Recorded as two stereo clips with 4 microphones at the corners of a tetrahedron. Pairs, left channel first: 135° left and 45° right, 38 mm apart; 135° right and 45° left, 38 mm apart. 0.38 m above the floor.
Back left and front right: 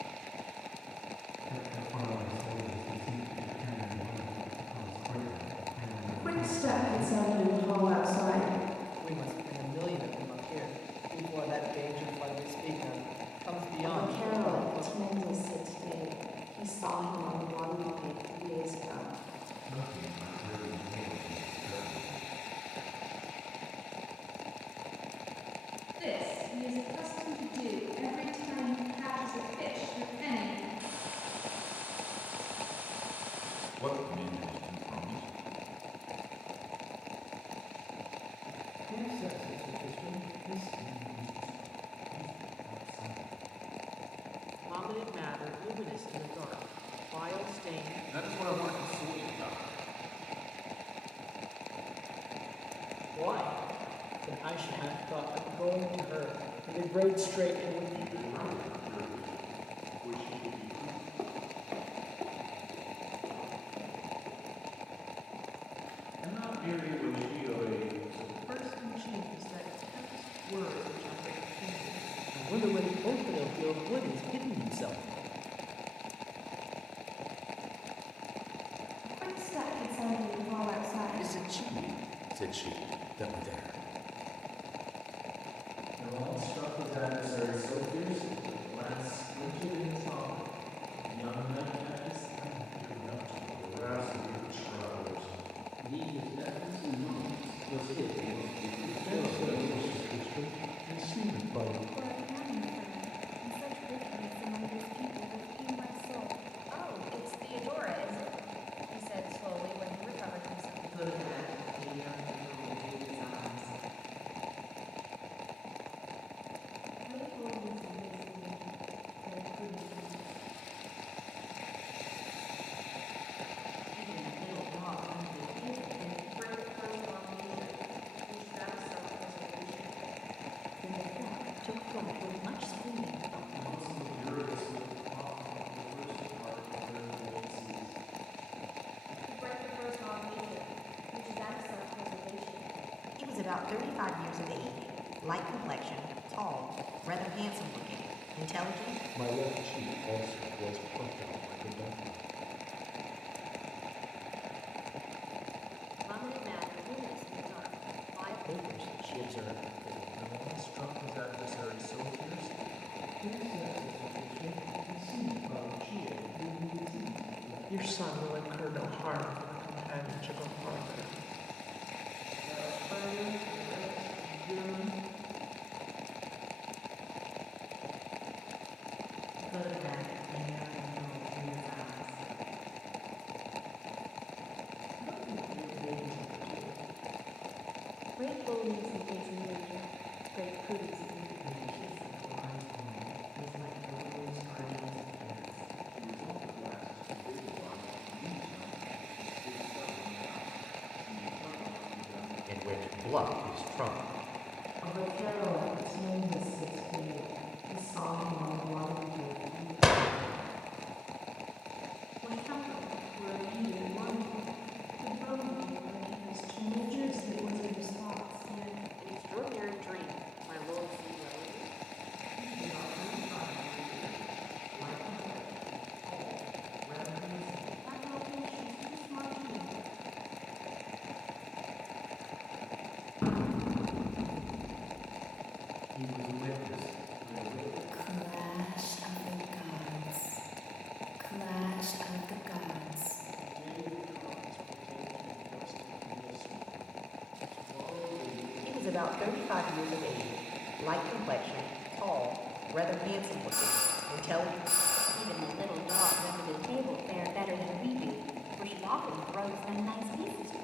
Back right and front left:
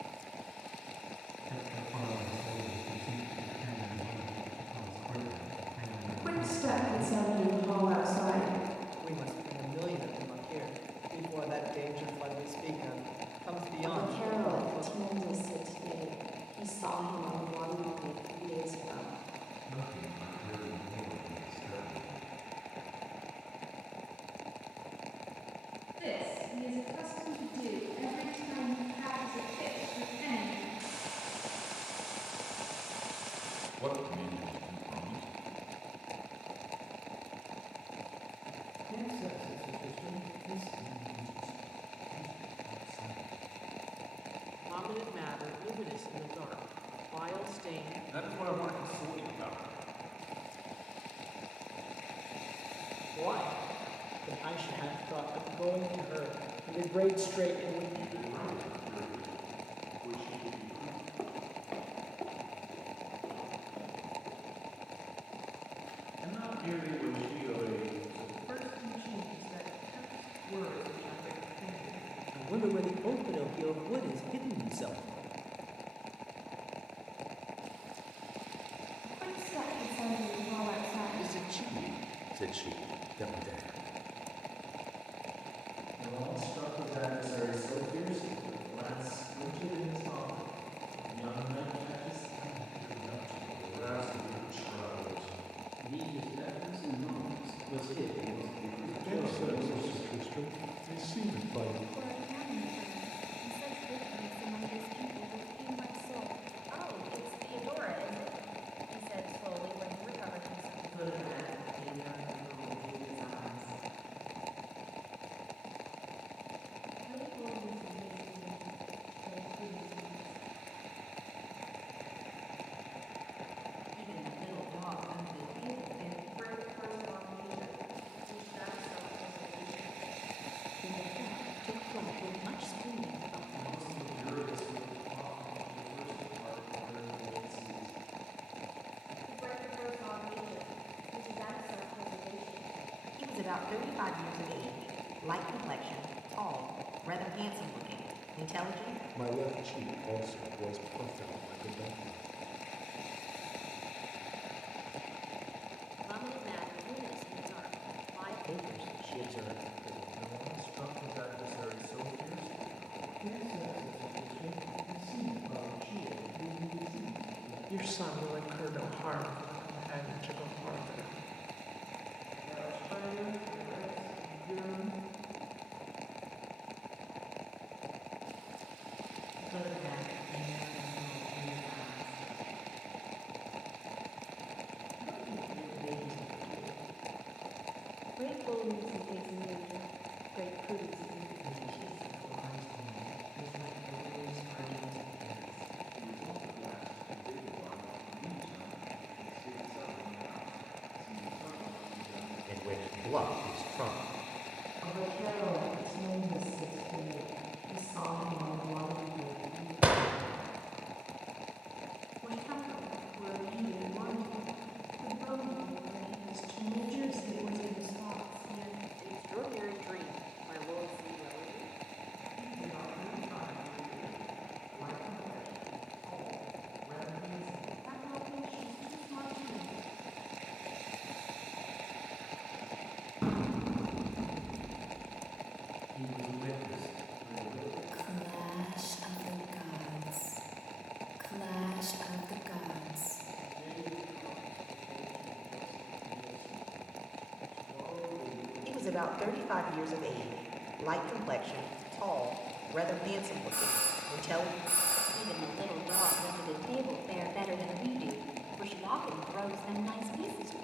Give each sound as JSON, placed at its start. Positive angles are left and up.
{"t": 1.5, "sound": "a man speaking", "azimuth_deg": 105, "distance_m": 4.0}
{"t": 6.1, "sound": "a woman speaking", "azimuth_deg": 145, "distance_m": 5.0}
{"t": 9.0, "sound": "a woman speaking", "azimuth_deg": 110, "distance_m": 1.5}
{"t": 13.8, "sound": "a woman speaking", "azimuth_deg": -75, "distance_m": 1.4}
{"t": 19.7, "sound": "a man speaking", "azimuth_deg": -65, "distance_m": 3.0}
{"t": 26.0, "sound": "a woman speaking", "azimuth_deg": -130, "distance_m": 5.5}
{"t": 30.8, "sound": "a hiss", "azimuth_deg": -40, "distance_m": 1.1}
{"t": 33.8, "sound": "a man speaking", "azimuth_deg": 100, "distance_m": 1.9}
{"t": 38.9, "sound": "a man speaking", "azimuth_deg": -175, "distance_m": 4.5}
{"t": 40.8, "sound": "a man speaking", "azimuth_deg": -75, "distance_m": 3.0}
{"t": 44.7, "sound": "a woman speaking", "azimuth_deg": -10, "distance_m": 0.9}
{"t": 48.1, "sound": "a man speaking", "azimuth_deg": -95, "distance_m": 2.0}
{"t": 53.1, "sound": "a man speaking", "azimuth_deg": -95, "distance_m": 0.9}
{"t": 57.9, "sound": "a man speaking", "azimuth_deg": -165, "distance_m": 4.5}
{"t": 61.2, "sound": "footsteps", "azimuth_deg": -65, "distance_m": 1.4}
{"t": 66.2, "sound": "a man speaking", "azimuth_deg": 175, "distance_m": 5.5}
{"t": 68.3, "sound": "a woman speaking", "azimuth_deg": -135, "distance_m": 2.0}
{"t": 72.3, "sound": "a man speaking", "azimuth_deg": 105, "distance_m": 0.9}
{"t": 79.0, "sound": "a woman speaking", "azimuth_deg": -110, "distance_m": 2.5}
{"t": 81.2, "sound": "a man speaking", "azimuth_deg": 50, "distance_m": 0.9}
{"t": 86.0, "sound": "a man speaking", "azimuth_deg": 145, "distance_m": 4.0}
{"t": 92.3, "sound": "a man speaking", "azimuth_deg": 120, "distance_m": 4.5}
{"t": 95.8, "sound": "a man speaking", "azimuth_deg": 135, "distance_m": 4.0}
{"t": 99.0, "sound": "a man speaking", "azimuth_deg": -65, "distance_m": 1.0}
{"t": 102.0, "sound": "a woman speaking", "azimuth_deg": 150, "distance_m": 1.2}
{"t": 106.7, "sound": "a woman speaking", "azimuth_deg": 65, "distance_m": 1.2}
{"t": 110.8, "sound": "a woman speaking", "azimuth_deg": -130, "distance_m": 3.5}
{"t": 117.1, "sound": "a woman speaking", "azimuth_deg": 175, "distance_m": 2.5}
{"t": 124.0, "sound": "a woman speaking", "azimuth_deg": 125, "distance_m": 3.0}
{"t": 126.2, "sound": "a woman speaking", "azimuth_deg": -110, "distance_m": 5.0}
{"t": 130.8, "sound": "a woman speaking", "azimuth_deg": 115, "distance_m": 1.0}
{"t": 133.5, "sound": "a man speaking", "azimuth_deg": 145, "distance_m": 3.0}
{"t": 139.3, "sound": "a woman speaking", "azimuth_deg": -140, "distance_m": 1.4}
{"t": 143.2, "sound": "a woman speaking", "azimuth_deg": 30, "distance_m": 1.1}
{"t": 149.1, "sound": "a man speaking", "azimuth_deg": -65, "distance_m": 1.2}
{"t": 156.1, "sound": "a woman speaking", "azimuth_deg": -65, "distance_m": 0.9}
{"t": 158.5, "sound": "a man speaking", "azimuth_deg": -145, "distance_m": 0.9}
{"t": 160.2, "sound": "a man speaking", "azimuth_deg": 80, "distance_m": 1.7}
{"t": 163.2, "sound": "a man speaking", "azimuth_deg": -145, "distance_m": 4.0}
{"t": 167.7, "sound": "a woman speaking", "azimuth_deg": 170, "distance_m": 1.3}
{"t": 172.4, "sound": "a woman speaking", "azimuth_deg": -140, "distance_m": 4.0}
{"t": 179.4, "sound": "a woman speaking", "azimuth_deg": 170, "distance_m": 3.5}
{"t": 185.0, "sound": "a woman speaking", "azimuth_deg": 140, "distance_m": 3.0}
{"t": 188.2, "sound": "a woman speaking", "azimuth_deg": -110, "distance_m": 1.0}
{"t": 191.4, "sound": "a woman speaking", "azimuth_deg": -85, "distance_m": 3.0}
{"t": 195.9, "sound": "a man speaking", "azimuth_deg": 170, "distance_m": 5.5}
{"t": 202.5, "sound": "a man speaking", "azimuth_deg": -15, "distance_m": 1.1}
{"t": 204.8, "sound": "a woman speaking", "azimuth_deg": 100, "distance_m": 4.0}
{"t": 209.8, "sound": "a gunshot", "azimuth_deg": 30, "distance_m": 0.9}
{"t": 212.2, "sound": "a woman speaking", "azimuth_deg": 130, "distance_m": 3.5}
{"t": 216.7, "sound": "a woman speaking", "azimuth_deg": 100, "distance_m": 2.5}
{"t": 219.0, "sound": "a woman speaking", "azimuth_deg": 15, "distance_m": 0.8}
{"t": 222.4, "sound": "a woman speaking", "azimuth_deg": 170, "distance_m": 2.5}
{"t": 227.8, "sound": "a woman speaking", "azimuth_deg": -90, "distance_m": 3.0}
{"t": 233.2, "sound": "an explosion", "azimuth_deg": 130, "distance_m": 0.6}
{"t": 235.9, "sound": "a man speaking", "azimuth_deg": 125, "distance_m": 2.5}
{"t": 237.9, "sound": "a woman speaking", "azimuth_deg": 140, "distance_m": 1.9}
{"t": 243.4, "sound": "a man speaking", "azimuth_deg": -135, "distance_m": 2.0}
{"t": 248.7, "sound": "a woman speaking", "azimuth_deg": -50, "distance_m": 1.3}
{"t": 253.5, "sound": "a doorbell", "azimuth_deg": -130, "distance_m": 2.5}
{"t": 255.2, "sound": "a woman speaking", "azimuth_deg": -55, "distance_m": 1.1}